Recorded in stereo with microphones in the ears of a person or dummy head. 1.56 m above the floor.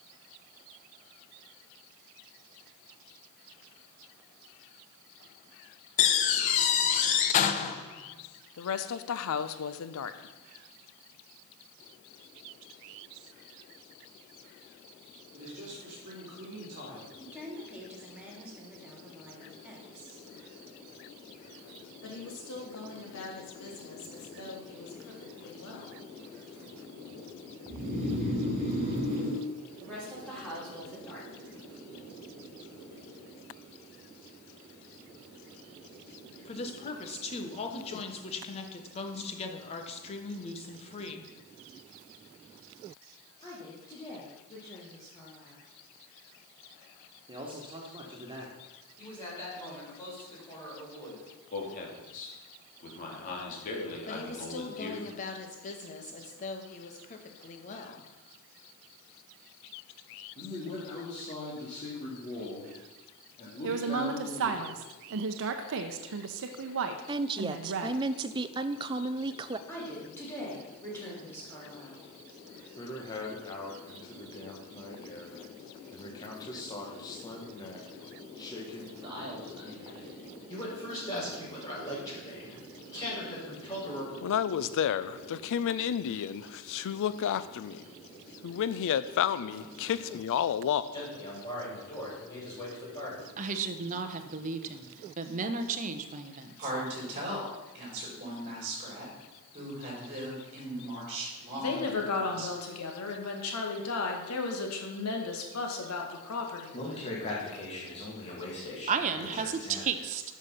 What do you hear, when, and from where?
6.0 s a door slam: 40° left (ahead or behind), 0.6 m
8.6 s a woman speaking: 80° left, 0.8 m
15.3 s a man speaking: 35° right (ahead or behind), 3 m
17.2 s a woman speaking: 5° right (ahead or behind), 3 m
22.0 s a woman speaking: 75° left (ahead or behind), 2.5 m
27.6 s snoring: 30° right (ahead or behind), 5 m
29.8 s a woman speaking: 10° left (ahead or behind), 5 m
36.5 s a woman speaking: 35° left (ahead or behind), 1.4 m
43.4 s a woman speaking: 20° left (ahead or behind), 1.7 m
47.3 s a man speaking: 25° right (ahead or behind), 1.4 m
49.0 s a man speaking: 15° left (ahead or behind), 6 m
51.5 s a man speaking: 45° left (ahead or behind), 3 m
54.1 s a woman speaking: 40° left (ahead or behind), 1.6 m
60.4 s a man speaking: 30° left (ahead or behind), 2.5 m
63.6 s a woman speaking: 70° right (ahead or behind), 0.7 m
67.1 s a woman speaking: 20° right (ahead or behind), 0.6 m
69.7 s a woman speaking: 15° left (ahead or behind), 4 m
72.8 s a man speaking: 20° left (ahead or behind), 1.4 m
79.0 s a man speaking: 20° right (ahead or behind), 4.5 m
80.5 s a man speaking: 20° left (ahead or behind), 5.5 m
84.2 s a man speaking: 70° left (ahead or behind), 0.6 m
90.9 s a man speaking: 20° left (ahead or behind), 6 m
93.4 s a woman speaking: 35° right (ahead or behind), 1.0 m
96.6 s a woman speaking: 30° right (ahead or behind), 4.5 m
101.6 s a woman speaking: 85° left, 2 m
106.7 s a man speaking: 30° left (ahead or behind), 2.5 m
108.9 s a woman speaking: 35° right (ahead or behind), 0.6 m